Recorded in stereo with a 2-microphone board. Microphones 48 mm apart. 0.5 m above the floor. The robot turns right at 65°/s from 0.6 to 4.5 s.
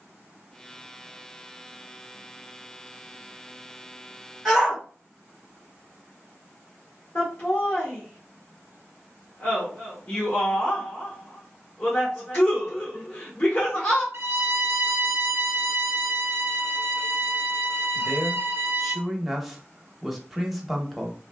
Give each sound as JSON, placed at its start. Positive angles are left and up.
{"t": 4.5, "sound": "a shout", "side_deg": 0, "distance_m": 2.0}
{"t": 7.2, "sound": "laughter", "side_deg": 30, "distance_m": 1.3}
{"t": 14.1, "sound": "a violin", "side_deg": -60, "distance_m": 0.6}
{"t": 17.9, "sound": "a man speaking", "side_deg": -5, "distance_m": 0.7}